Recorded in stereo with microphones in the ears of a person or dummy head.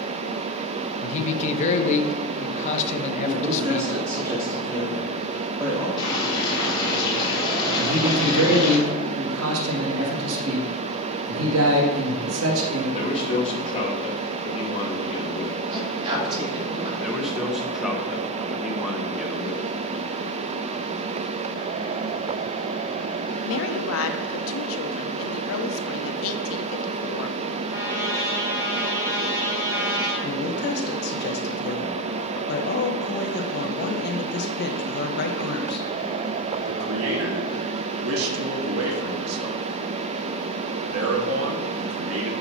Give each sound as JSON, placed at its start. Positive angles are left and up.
{"t": 1.0, "sound": "a man speaking", "side_deg": 35, "distance_m": 0.9}
{"t": 3.2, "sound": "a woman speaking", "side_deg": -20, "distance_m": 3.5}
{"t": 6.0, "sound": "boiling", "side_deg": 25, "distance_m": 3.0}
{"t": 7.8, "sound": "a man speaking", "side_deg": -75, "distance_m": 2.0}
{"t": 12.9, "sound": "a man speaking", "side_deg": 35, "distance_m": 2.0}
{"t": 15.7, "sound": "a man speaking", "side_deg": -30, "distance_m": 3.0}
{"t": 17.0, "sound": "a man speaking", "side_deg": 0, "distance_m": 0.8}
{"t": 23.4, "sound": "a woman speaking", "side_deg": 75, "distance_m": 0.8}
{"t": 27.7, "sound": "a trumpet", "side_deg": -15, "distance_m": 2.5}
{"t": 30.2, "sound": "a woman speaking", "side_deg": 55, "distance_m": 1.1}
{"t": 36.6, "sound": "a man speaking", "side_deg": -75, "distance_m": 1.5}